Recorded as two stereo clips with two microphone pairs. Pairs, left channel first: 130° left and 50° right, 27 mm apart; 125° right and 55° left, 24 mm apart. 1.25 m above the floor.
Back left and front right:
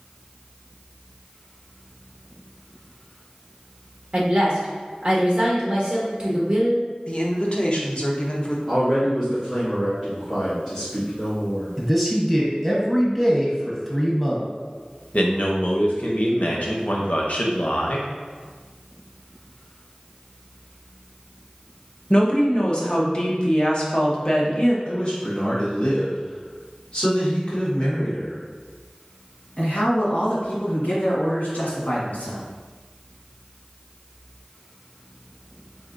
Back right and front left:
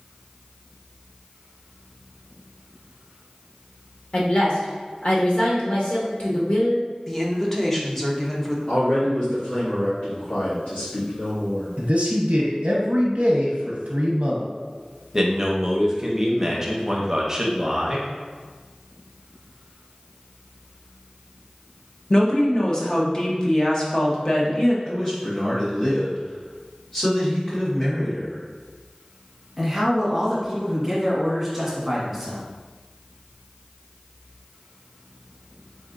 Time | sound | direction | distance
4.1 | a woman speaking | 100° right | 1.2 m
7.1 | a woman speaking | 165° left | 0.6 m
8.7 | a man speaking | 140° right | 1.7 m
11.8 | a man speaking | 30° left | 0.7 m
15.1 | a man speaking | 120° left | 0.6 m
22.1 | a woman speaking | 175° right | 0.8 m
24.9 | a man speaking | straight behind | 1.5 m
29.6 | a man speaking | 145° left | 1.3 m